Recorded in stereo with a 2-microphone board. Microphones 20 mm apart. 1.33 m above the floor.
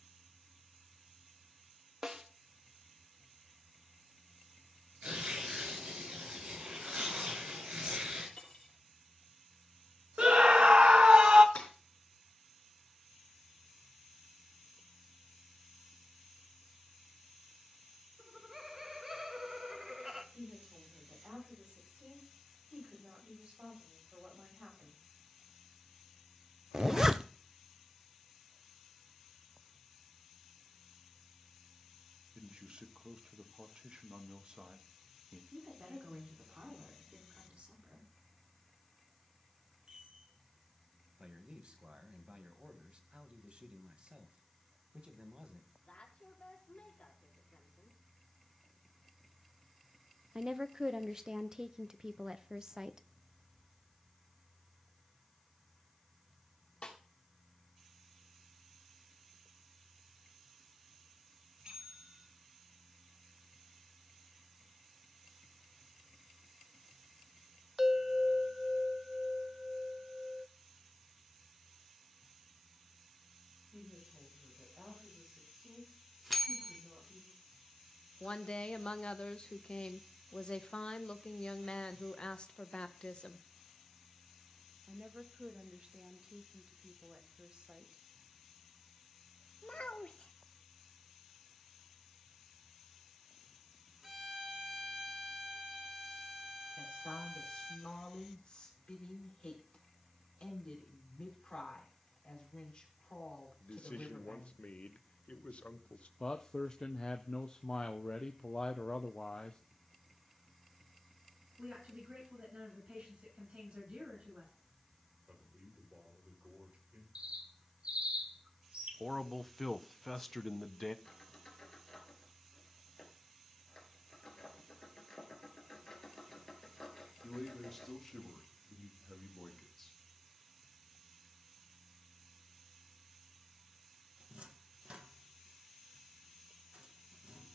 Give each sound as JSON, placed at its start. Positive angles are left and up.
{"t": 2.0, "sound": "a snare drum", "side_deg": -35, "distance_m": 0.9}
{"t": 5.0, "sound": "tearing paper", "side_deg": -75, "distance_m": 6.5}
{"t": 8.4, "sound": "cutlery clinking", "side_deg": 55, "distance_m": 5.0}
{"t": 10.2, "sound": "a scream", "side_deg": -60, "distance_m": 1.5}
{"t": 11.6, "sound": "breaking glass", "side_deg": 75, "distance_m": 4.0}
{"t": 18.2, "sound": "laughter", "side_deg": -20, "distance_m": 1.5}
{"t": 20.3, "sound": "a woman speaking", "side_deg": -70, "distance_m": 8.0}
{"t": 26.7, "sound": "a zipper", "side_deg": -30, "distance_m": 0.5}
{"t": 32.4, "sound": "a man speaking", "side_deg": -55, "distance_m": 1.3}
{"t": 35.5, "sound": "a woman speaking", "side_deg": -85, "distance_m": 4.5}
{"t": 39.9, "sound": "a chime", "side_deg": -55, "distance_m": 4.5}
{"t": 41.2, "sound": "a man speaking", "side_deg": -55, "distance_m": 1.7}
{"t": 45.9, "sound": "a woman speaking", "side_deg": 80, "distance_m": 3.5}
{"t": 50.4, "sound": "a woman speaking", "side_deg": -30, "distance_m": 0.6}
{"t": 56.8, "sound": "a snare drum", "side_deg": 55, "distance_m": 1.9}
{"t": 61.6, "sound": "a bell", "side_deg": -50, "distance_m": 8.0}
{"t": 67.8, "sound": "a bell", "side_deg": -15, "distance_m": 0.5}
{"t": 73.7, "sound": "a woman speaking", "side_deg": -50, "distance_m": 5.0}
{"t": 76.3, "sound": "a bell", "side_deg": 5, "distance_m": 1.4}
{"t": 78.2, "sound": "a woman speaking", "side_deg": 55, "distance_m": 1.0}
{"t": 84.9, "sound": "a woman speaking", "side_deg": -60, "distance_m": 1.8}
{"t": 89.6, "sound": "a child speaking", "side_deg": 65, "distance_m": 0.6}
{"t": 94.0, "sound": "a violin", "side_deg": -15, "distance_m": 2.5}
{"t": 96.8, "sound": "a woman speaking", "side_deg": 60, "distance_m": 4.5}
{"t": 103.6, "sound": "a man speaking", "side_deg": 90, "distance_m": 1.0}
{"t": 106.2, "sound": "a man speaking", "side_deg": 40, "distance_m": 0.7}
{"t": 111.6, "sound": "a woman speaking", "side_deg": -80, "distance_m": 9.0}
{"t": 115.3, "sound": "a man speaking", "side_deg": -70, "distance_m": 6.0}
{"t": 117.2, "sound": "a bird", "side_deg": -70, "distance_m": 2.0}
{"t": 119.0, "sound": "a man speaking", "side_deg": 5, "distance_m": 0.8}
{"t": 121.0, "sound": "a squeak", "side_deg": 25, "distance_m": 2.5}
{"t": 127.2, "sound": "a man speaking", "side_deg": 10, "distance_m": 2.5}
{"t": 134.2, "sound": "a cupboard door", "side_deg": -80, "distance_m": 1.1}